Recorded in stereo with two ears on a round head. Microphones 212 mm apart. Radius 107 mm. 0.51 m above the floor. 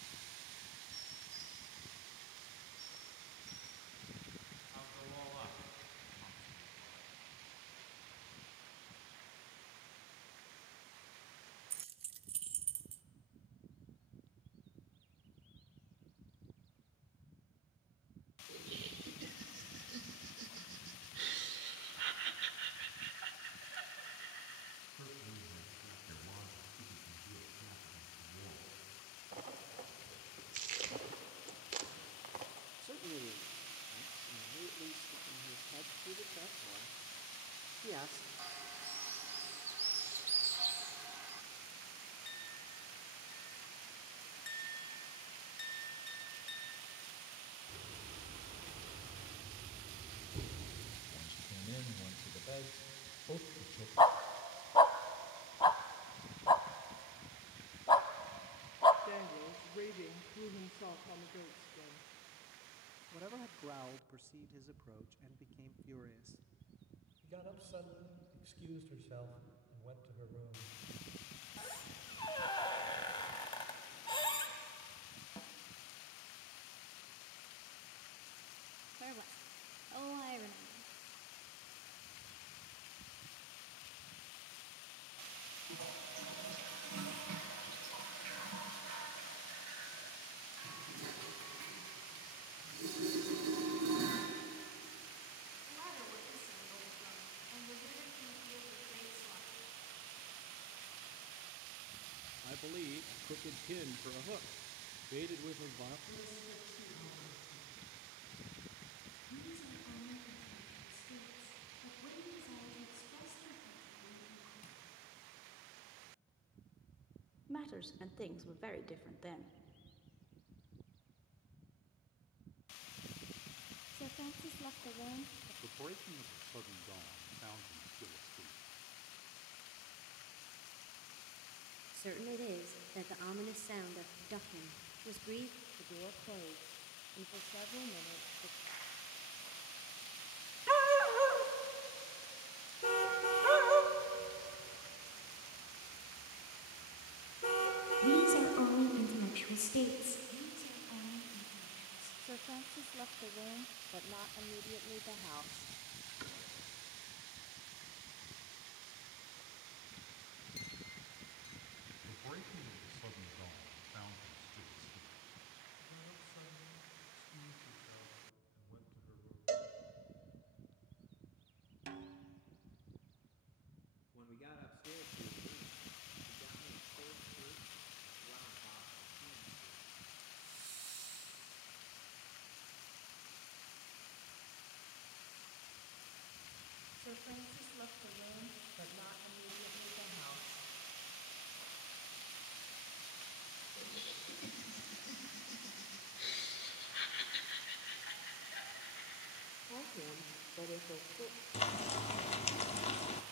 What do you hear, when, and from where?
0.9 s dishes clattering: 15° right (ahead or behind), 5.5 m
4.7 s a man speaking: 65° right (ahead or behind), 4 m
11.7 s keys jangling: 25° right (ahead or behind), 0.6 m
18.5 s laughter: 55° right (ahead or behind), 2 m
25.0 s a man speaking: 75° left (ahead or behind), 4 m
29.3 s a splash: 35° right (ahead or behind), 1.7 m
32.8 s a man speaking: 15° right (ahead or behind), 1.2 m
38.4 s a bird: 10° right (ahead or behind), 0.9 m
42.2 s a clink: 45° left (ahead or behind), 4.5 m
47.7 s a door slam: 30° right (ahead or behind), 2.5 m
51.1 s a man speaking: 20° left (ahead or behind), 2 m
54.0 s a dog barking: 20° left (ahead or behind), 0.8 m
59.0 s a woman speaking: 35° left (ahead or behind), 0.9 m
63.1 s a man speaking: 10° right (ahead or behind), 0.6 m
67.2 s a man speaking: 30° right (ahead or behind), 3 m
71.6 s a squeak: 20° left (ahead or behind), 1.8 m
75.4 s a snare drum: 15° left (ahead or behind), 1.1 m
79.0 s a woman speaking: 30° right (ahead or behind), 0.9 m
85.7 s a toilet flushing: 70° right (ahead or behind), 3 m
90.6 s dishes clattering: 85° right, 4 m
95.7 s a woman speaking: 10° right (ahead or behind), 5.5 m
102.4 s a man speaking: 35° right (ahead or behind), 0.8 m
106.1 s a woman speaking: 70° left (ahead or behind), 6.5 m
109.3 s a woman speaking: 75° left (ahead or behind), 6.5 m
114.6 s tapping: 35° left (ahead or behind), 4 m
117.5 s a woman speaking: 5° left (ahead or behind), 1.4 m
123.9 s a woman speaking: 25° left (ahead or behind), 0.8 m
125.6 s a man speaking: 15° right (ahead or behind), 1.0 m
131.9 s a woman speaking: 40° right (ahead or behind), 1.0 m
135.8 s a woman speaking: 25° left (ahead or behind), 0.7 m
138.7 s a clap: 25° left (ahead or behind), 9 m
140.7 s a dog barking: 5° right (ahead or behind), 1.9 m
142.8 s a car horn: 30° left (ahead or behind), 3.5 m
148.0 s a woman speaking: 70° left (ahead or behind), 1.9 m
150.3 s a woman speaking: 70° left (ahead or behind), 3.5 m
152.2 s a woman speaking: 15° right (ahead or behind), 0.8 m
156.2 s a cupboard door: 60° right (ahead or behind), 3.5 m
160.6 s a clink: 50° left (ahead or behind), 4 m
162.1 s a man speaking: 75° right (ahead or behind), 2.5 m
165.8 s a man speaking: 70° left (ahead or behind), 2.5 m
169.5 s a cowbell: 35° right (ahead or behind), 1.7 m
171.9 s a snare drum: 45° right (ahead or behind), 1.4 m
174.1 s a man speaking: 35° left (ahead or behind), 1.6 m
180.3 s a hiss: 75° right (ahead or behind), 1.1 m
187.0 s a woman speaking: 55° right (ahead or behind), 3 m
193.8 s laughter: 45° left (ahead or behind), 2.5 m
199.7 s a woman speaking: 15° left (ahead or behind), 1.5 m
201.5 s frying: 25° left (ahead or behind), 0.8 m